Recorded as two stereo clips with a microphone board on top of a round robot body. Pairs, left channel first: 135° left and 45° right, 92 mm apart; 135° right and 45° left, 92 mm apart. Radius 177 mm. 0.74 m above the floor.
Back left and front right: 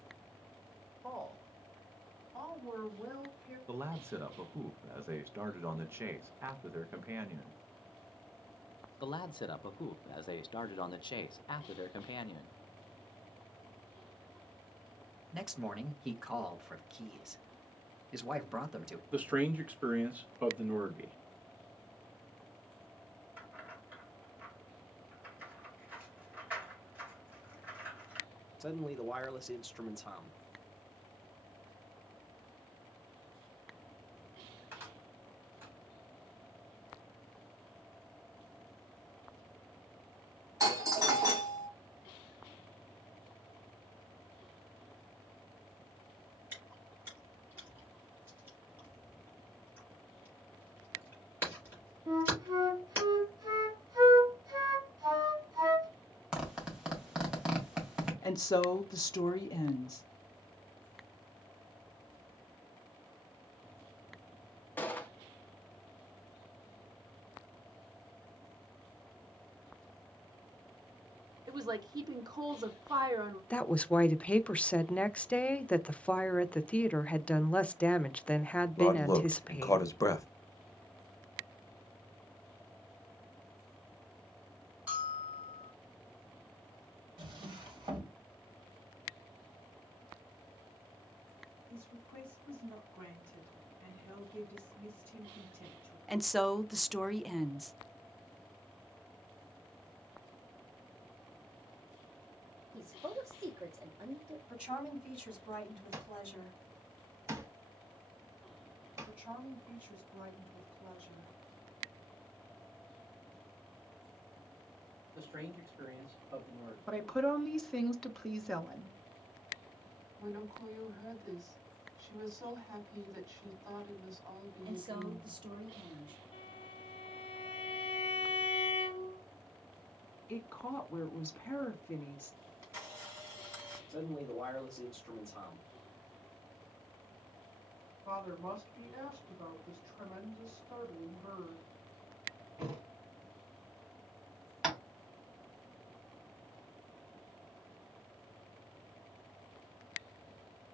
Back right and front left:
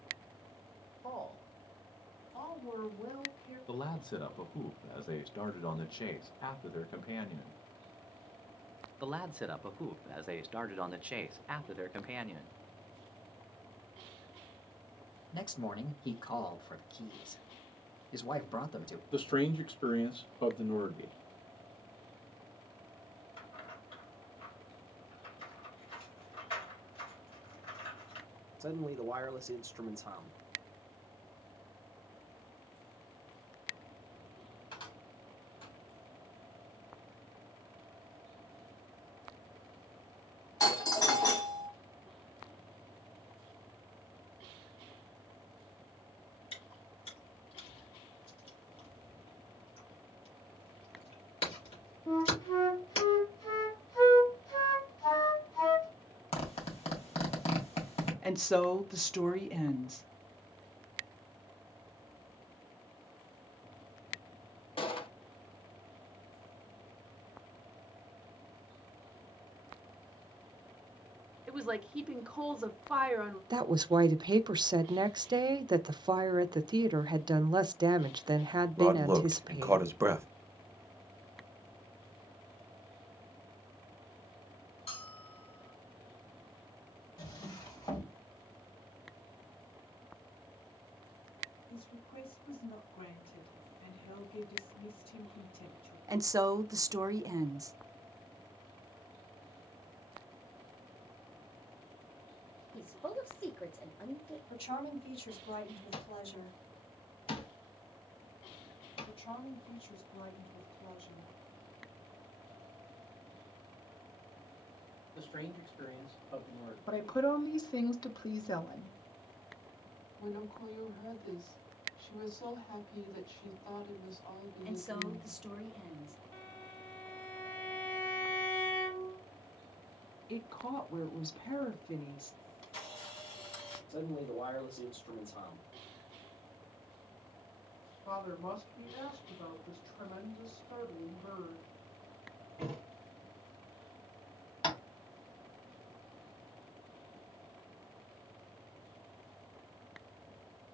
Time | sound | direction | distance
1.0 | a woman speaking | 135° right | 1.8 m
3.7 | a man speaking | 105° right | 0.6 m
9.0 | a man speaking | 120° left | 0.5 m
15.3 | a man speaking | 130° right | 0.8 m
19.1 | a man speaking | 120° right | 1.0 m
23.4 | keys jangling | 115° right | 1.9 m
28.6 | a man speaking | 40° left | 0.5 m
34.7 | a cupboard door | 110° right | 2.5 m
40.6 | a doorbell | 90° right | 2.0 m
46.5 | chewing | 115° right | 2.5 m
52.1 | a flute | 90° right | 2.0 m
56.3 | a zipper | 125° right | 0.7 m
58.2 | a woman speaking | 135° left | 0.7 m
64.8 | a gunshot | 155° right | 0.7 m
71.5 | a woman speaking | 30° right | 1.0 m
73.5 | a woman speaking | 60° left | 0.5 m
78.8 | a man speaking | 95° left | 0.8 m
84.9 | a bell | 125° right | 2.5 m
87.2 | a drawer | 85° right | 1.4 m
91.7 | a woman speaking | 110° right | 3 m
96.1 | a woman speaking | 45° left | 0.5 m
102.7 | a woman speaking | 75° right | 1.1 m
104.5 | a woman speaking | 125° right | 3 m
105.9 | an alarm clock | 105° right | 0.5 m
109.0 | a woman speaking | 125° right | 3.5 m
115.2 | a man speaking | 105° right | 1.7 m
116.9 | a woman speaking | 140° right | 1.1 m
120.2 | a woman speaking | 100° right | 2.5 m
124.6 | a woman speaking | 40° right | 1.0 m
126.3 | a violin | 160° left | 0.7 m
130.3 | a woman speaking | 155° right | 1.6 m
132.4 | a camera shutter | 110° right | 2.5 m
133.9 | a man speaking | 140° right | 2 m
138.1 | a woman speaking | 105° right | 2.5 m
142.6 | a thud | 5° left | 0.9 m
144.6 | tapping | 130° right | 1.4 m